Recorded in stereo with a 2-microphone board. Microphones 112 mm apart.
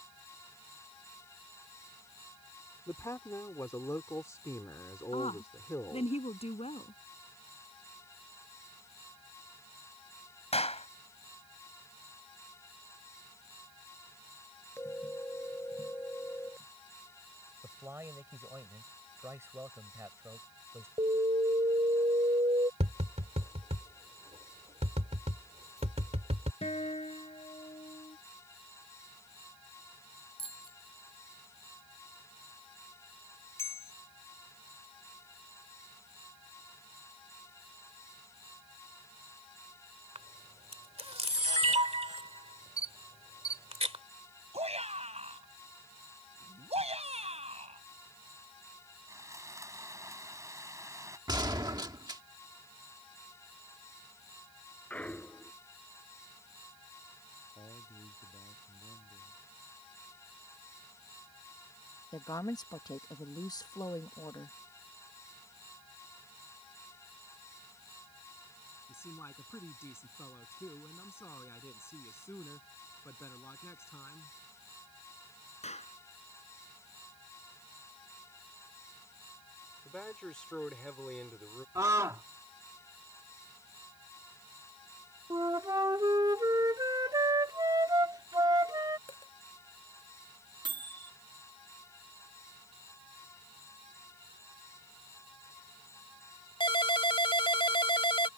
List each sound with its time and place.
2.9 s a man speaking: 30° left (ahead or behind)
5.1 s a woman speaking: 65° left (ahead or behind)
10.5 s a clap: 70° left (ahead or behind)
14.8 s a phone ringing: 20° left (ahead or behind)
17.6 s a man speaking: 25° right (ahead or behind)
21.0 s an alarm: 65° right (ahead or behind)
22.8 s tapping: 80° right
26.6 s a guitar: 70° left (ahead or behind)
30.4 s a bicycle bell: 55° left (ahead or behind)
33.6 s a bell: 25° left (ahead or behind)
40.1 s a camera shutter: 65° right (ahead or behind)
44.5 s a shout: 70° right (ahead or behind)
49.1 s sawing: 25° right (ahead or behind)
51.3 s a gunshot: 40° right (ahead or behind)
54.9 s a clunk: 15° left (ahead or behind)
57.5 s a man speaking: 45° left (ahead or behind)
62.1 s a woman speaking: 35° left (ahead or behind)
68.9 s a man speaking: 20° left (ahead or behind)
75.6 s a clap: 90° left
79.8 s a man speaking: 5° left (ahead or behind)
81.8 s a scream: 30° right (ahead or behind)
85.3 s a flute: 35° right (ahead or behind)
89.1 s a dropped coin: 45° left (ahead or behind)
90.7 s a microwave: 40° right (ahead or behind)
96.6 s a ringtone: 50° left (ahead or behind)